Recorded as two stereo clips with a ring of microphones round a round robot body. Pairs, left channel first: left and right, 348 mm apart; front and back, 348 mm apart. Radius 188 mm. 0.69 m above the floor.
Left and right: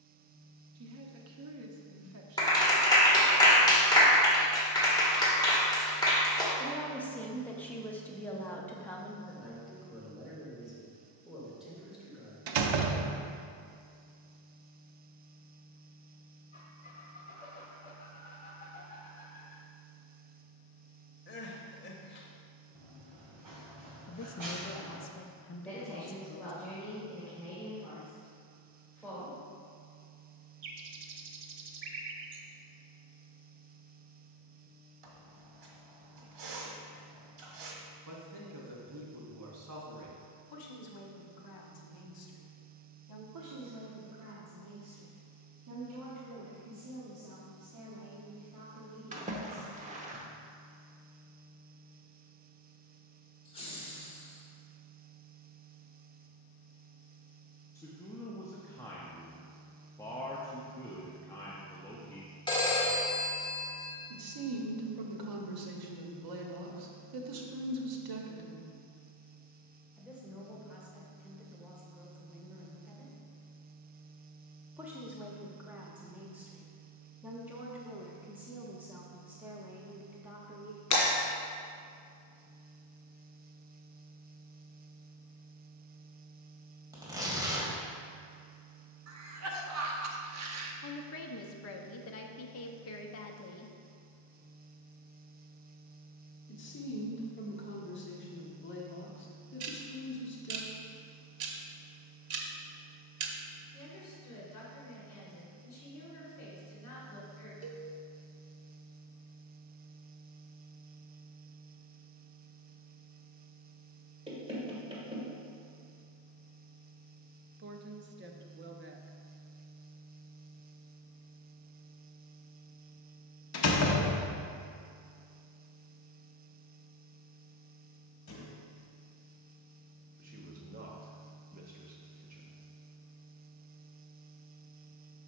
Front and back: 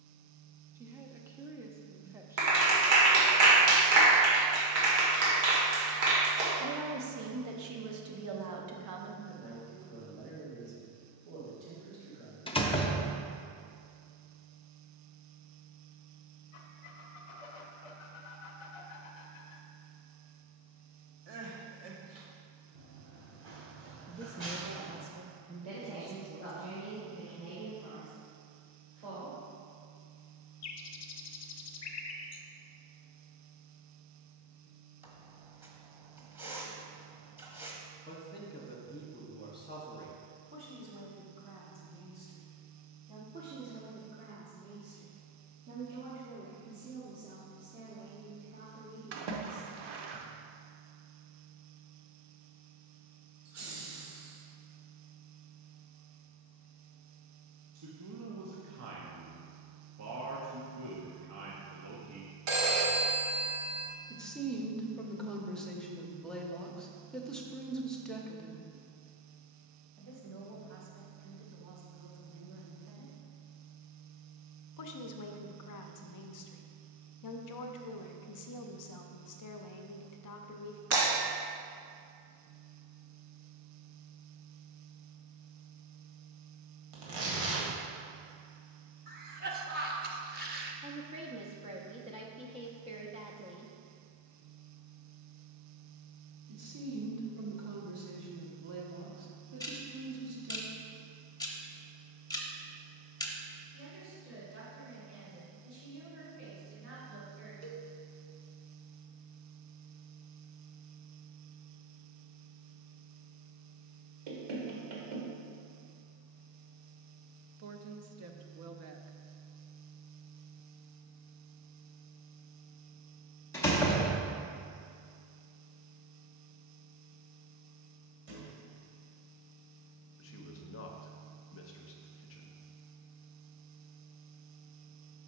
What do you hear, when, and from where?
0.8 s a woman speaking: 100° right, 0.8 m
2.4 s a clap: 170° left, 2.0 m
6.6 s a woman speaking: 175° left, 1.0 m
9.2 s a man speaking: straight behind, 2.5 m
12.5 s a door slam: 75° right, 0.6 m
16.5 s a squeak: 15° left, 0.7 m
21.3 s crying: 150° left, 1.0 m
22.8 s running footsteps: 130° right, 2 m; by 25.1 s 120° right, 4 m
24.1 s a woman speaking: 120° left, 0.5 m
25.6 s a woman speaking: 175° left, 2 m
30.6 s a bird: 50° right, 0.7 m
35.0 s a squeak: 95° right, 1.4 m
38.1 s a man speaking: 70° right, 1.4 m
40.5 s a woman speaking: 105° left, 1.2 m
43.3 s a woman speaking: 120° right, 1.2 m
49.1 s a splash: 160° right, 1.0 m
53.5 s laughter: 165° left, 2.0 m
57.8 s a man speaking: 170° left, 0.9 m
62.5 s a phone ringing: 170° left, 1.3 m
64.1 s a woman speaking: 85° right, 1.0 m
70.0 s a woman speaking: 175° right, 2 m
74.8 s a woman speaking: 5° right, 0.6 m
80.9 s breaking glass: 130° left, 2.5 m
86.9 s tearing paper: 170° right, 2 m
89.1 s a cough: 120° right, 1.0 m
90.8 s a woman speaking: 110° left, 0.7 m
96.5 s a woman speaking: 145° left, 1.5 m
99.6 s ticking: 80° right, 0.9 m
103.7 s a woman speaking: 130° left, 2.5 m
107.6 s a cowbell: 155° right, 1.2 m
114.3 s knocking: 165° right, 1.6 m
117.6 s a woman speaking: 145° right, 0.6 m
123.5 s a door slam: 80° left, 0.7 m
128.3 s a thud: 130° left, 1.9 m
130.2 s a man speaking: 30° right, 0.7 m